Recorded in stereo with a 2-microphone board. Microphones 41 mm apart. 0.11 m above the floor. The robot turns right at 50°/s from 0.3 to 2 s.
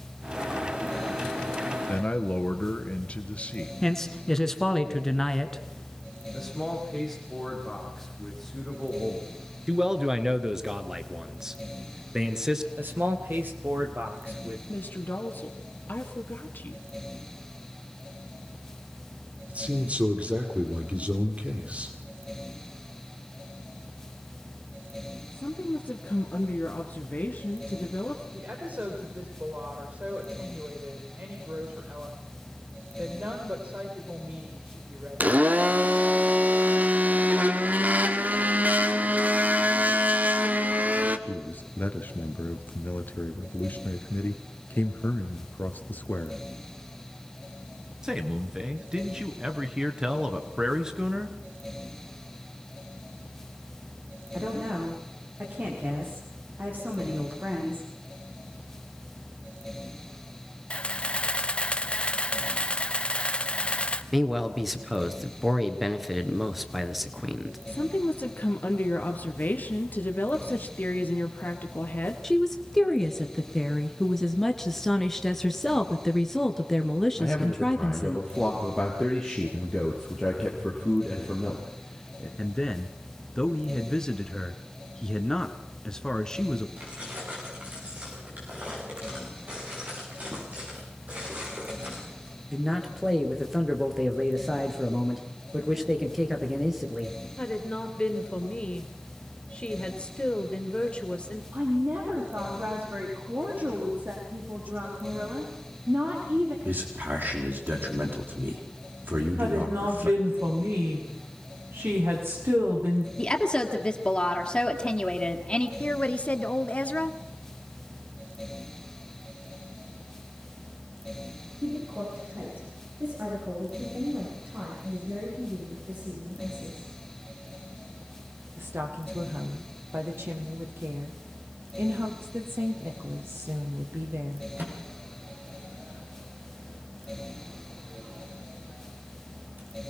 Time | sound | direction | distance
1.9 | a man speaking | 35° left (ahead or behind) | 1.6 m
3.8 | a man speaking | 10° left (ahead or behind) | 1.4 m
6.3 | a man speaking | 5° left (ahead or behind) | 5.5 m
9.7 | a man speaking | 15° right (ahead or behind) | 1.4 m
12.8 | a man speaking | 50° right (ahead or behind) | 2.5 m
14.7 | a woman speaking | 50° left (ahead or behind) | 2.5 m
19.5 | a man speaking | 35° right (ahead or behind) | 3 m
25.3 | a woman speaking | 40° left (ahead or behind) | 1.9 m
28.3 | a woman speaking | 50° right (ahead or behind) | 4 m
35.2 | a blender | 40° right (ahead or behind) | 1.0 m
41.3 | a man speaking | 45° left (ahead or behind) | 1.6 m
48.0 | a man speaking | 20° right (ahead or behind) | 1.8 m
54.3 | a woman speaking | 50° right (ahead or behind) | 6 m
60.7 | a camera shutter | 25° left (ahead or behind) | 0.8 m
64.1 | a man speaking | 5° right (ahead or behind) | 1.5 m
67.7 | a woman speaking | 45° left (ahead or behind) | 2.5 m
72.2 | a woman speaking | 5° left (ahead or behind) | 1.4 m
77.2 | a man speaking | 5° left (ahead or behind) | 3 m
82.4 | a man speaking | 15° left (ahead or behind) | 1.1 m
86.8 | keys jangling | 40° right (ahead or behind) | 7.5 m
92.5 | a man speaking | 5° right (ahead or behind) | 2.5 m
97.4 | a woman speaking | 25° left (ahead or behind) | 2.5 m
101.5 | a woman speaking | 65° right (ahead or behind) | 5 m
106.7 | a man speaking | 60° right (ahead or behind) | 4.5 m
109.4 | a woman speaking | 80° right | 7 m
113.2 | a woman speaking | 20° left (ahead or behind) | 2 m
115.8 | a woman speaking | 35° left (ahead or behind) | 1.2 m
121.6 | a woman speaking | 55° right (ahead or behind) | 9.5 m
128.6 | a woman speaking | 70° right (ahead or behind) | 3.5 m
134.6 | a microwave | 50° right (ahead or behind) | 4 m